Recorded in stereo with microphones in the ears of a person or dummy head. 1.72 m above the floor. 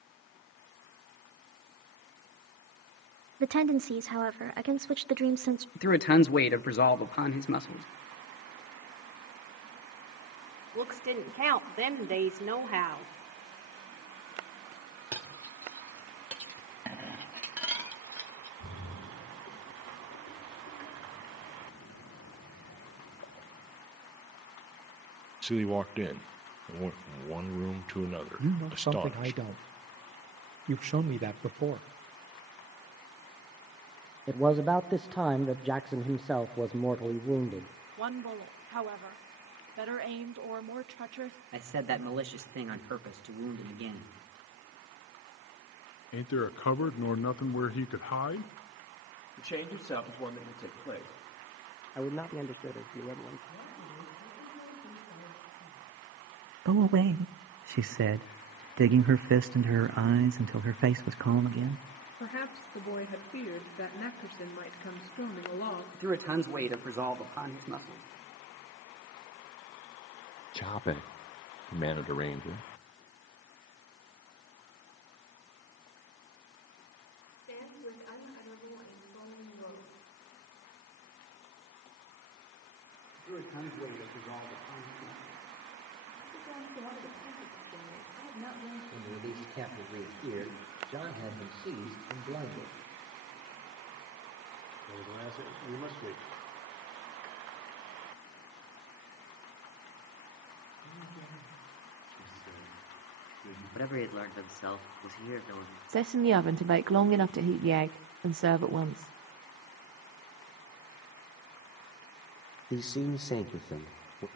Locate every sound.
3.4 s a woman speaking: 60° right (ahead or behind), 0.7 m
5.8 s a man speaking: 50° left (ahead or behind), 0.8 m
10.8 s a woman speaking: 50° right (ahead or behind), 1.6 m
15.1 s cutlery clinking: 10° right (ahead or behind), 2.0 m
18.6 s a splash: 70° left (ahead or behind), 5.5 m
25.4 s a man speaking: centre (ahead or behind), 0.5 m
28.4 s a man speaking: 40° right (ahead or behind), 0.7 m
34.3 s a man speaking: centre (ahead or behind), 0.7 m
38.0 s a woman speaking: 65° right (ahead or behind), 1.0 m
41.5 s a man speaking: 75° right (ahead or behind), 1.9 m
46.1 s a man speaking: 70° left (ahead or behind), 0.8 m
49.4 s a man speaking: 20° left (ahead or behind), 3.5 m
52.0 s a man speaking: 10° left (ahead or behind), 0.6 m
53.5 s a woman speaking: 40° left (ahead or behind), 7.5 m
56.6 s a man speaking: 70° right (ahead or behind), 0.7 m
62.2 s a woman speaking: 50° left (ahead or behind), 3 m
65.9 s a man speaking: 15° right (ahead or behind), 1.9 m
70.5 s a man speaking: 30° left (ahead or behind), 0.6 m
77.5 s a woman speaking: 60° left (ahead or behind), 7.5 m
83.2 s a man speaking: 10° left (ahead or behind), 6 m
86.2 s a woman speaking: 10° right (ahead or behind), 5 m
88.9 s a man speaking: 25° right (ahead or behind), 5 m
94.9 s a man speaking: 25° right (ahead or behind), 3.5 m
100.8 s a man speaking: 50° left (ahead or behind), 4.5 m
103.8 s a man speaking: 70° left (ahead or behind), 1.4 m
105.9 s a woman speaking: 70° right (ahead or behind), 0.6 m
112.7 s a man speaking: 20° left (ahead or behind), 1.3 m